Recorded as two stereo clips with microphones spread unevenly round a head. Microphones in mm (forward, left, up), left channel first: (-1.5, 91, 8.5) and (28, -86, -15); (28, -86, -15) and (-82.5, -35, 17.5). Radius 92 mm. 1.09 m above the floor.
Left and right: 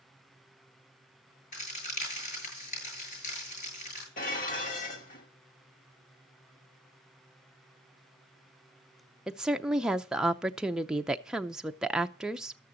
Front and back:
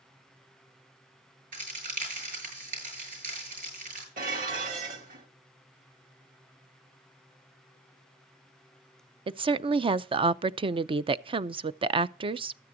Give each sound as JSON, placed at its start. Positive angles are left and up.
{"t": 1.5, "sound": "a crack", "azimuth_deg": 150, "distance_m": 8.0}
{"t": 4.2, "sound": "dishes clattering", "azimuth_deg": 150, "distance_m": 2.5}
{"t": 9.3, "sound": "a woman speaking", "azimuth_deg": -155, "distance_m": 0.5}